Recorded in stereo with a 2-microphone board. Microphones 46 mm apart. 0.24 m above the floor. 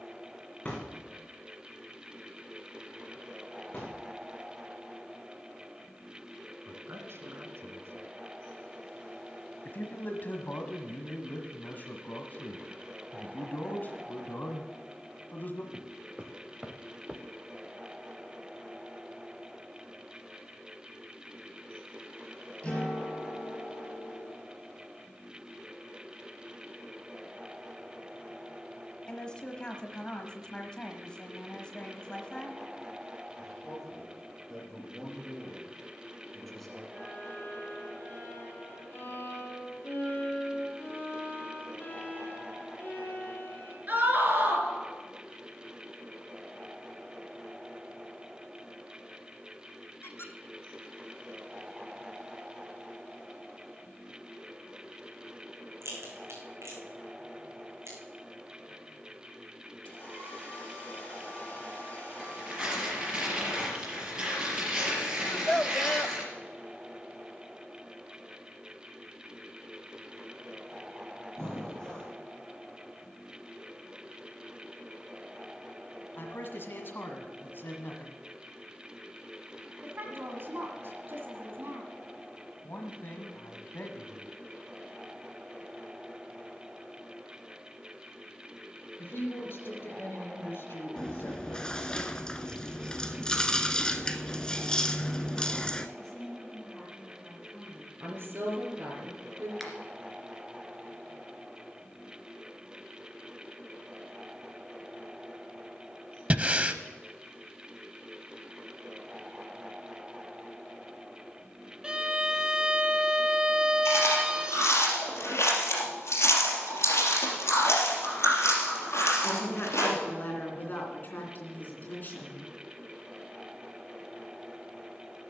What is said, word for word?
If you can let ten bottles, you may lift the master of Croxley. And if you don't, we're done. Oh, there's no... And those two accounts have gone on since my return, the same manner as during his lifetime? Possible that the one lord, which is like... His hands harder, but said nothing. The front door was locked, just as it is now. One thing I beg of you. If he won't stick to any industry except for... On a silver platter, please.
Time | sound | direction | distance
0.7 | a thud | 20° left (ahead or behind) | 3 m
6.7 | a man speaking | 60° right (ahead or behind) | 1.9 m
9.7 | a man speaking | 40° left (ahead or behind) | 1.3 m
15.7 | footsteps | 30° right (ahead or behind) | 3 m
22.6 | a guitar | 25° left (ahead or behind) | 3.5 m
29.1 | a woman speaking | 20° left (ahead or behind) | 1.2 m
33.4 | a man speaking | 5° left (ahead or behind) | 5.5 m
36.9 | a violin | 45° left (ahead or behind) | 7 m
43.9 | a scream | 35° right (ahead or behind) | 4 m
50.0 | a squeak | 60° left (ahead or behind) | 0.8 m
55.8 | a crack | 70° right (ahead or behind) | 3 m
59.9 | a hair dryer | 25° left (ahead or behind) | 5.5 m
62.2 | tearing paper | 15° right (ahead or behind) | 4.5 m
65.2 | a child speaking | 25° left (ahead or behind) | 0.5 m
71.4 | breathing | 20° left (ahead or behind) | 4 m
76.2 | a man speaking | 50° left (ahead or behind) | 1.5 m
79.8 | a woman speaking | 50° right (ahead or behind) | 1.6 m
82.6 | a man speaking | 45° left (ahead or behind) | 1.8 m
89.0 | a woman speaking | 50° left (ahead or behind) | 3.5 m
91.0 | chewing | 15° left (ahead or behind) | 0.7 m
96.0 | a woman speaking | 10° left (ahead or behind) | 2.5 m
98.0 | a woman speaking | 50° right (ahead or behind) | 3.5 m
99.6 | a finger snap | 5° left (ahead or behind) | 2.5 m
106.3 | breathing | 30° right (ahead or behind) | 0.6 m
111.8 | a violin | 20° right (ahead or behind) | 0.7 m
113.8 | chewing | 65° left (ahead or behind) | 3.5 m
119.2 | a woman speaking | 40° left (ahead or behind) | 3 m